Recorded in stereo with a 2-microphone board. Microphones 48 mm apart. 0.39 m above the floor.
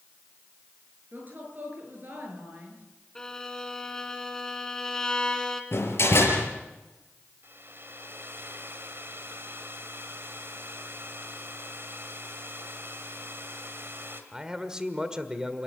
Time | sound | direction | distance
1.1 | a woman speaking | 40° right (ahead or behind) | 7.5 m
3.1 | a violin | 15° left (ahead or behind) | 1.9 m
5.7 | a door slam | 55° left (ahead or behind) | 5 m
7.4 | a hair dryer | 50° right (ahead or behind) | 2 m
14.3 | a man speaking | 15° right (ahead or behind) | 1.5 m